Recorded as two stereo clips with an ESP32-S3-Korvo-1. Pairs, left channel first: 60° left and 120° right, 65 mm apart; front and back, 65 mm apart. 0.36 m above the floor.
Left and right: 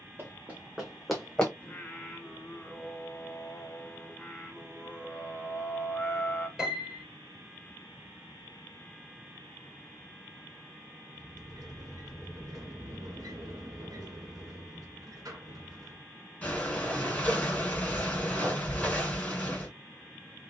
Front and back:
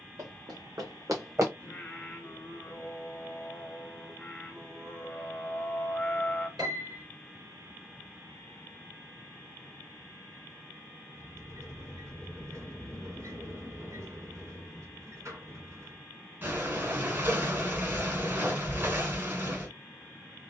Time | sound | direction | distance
0.2 | running footsteps | 175° right | 1.3 m
1.6 | singing | 45° left | 0.9 m
6.6 | a piano | 160° left | 2.5 m
11.1 | a sliding door | 140° right | 1.2 m
16.4 | breathing | 130° left | 1.6 m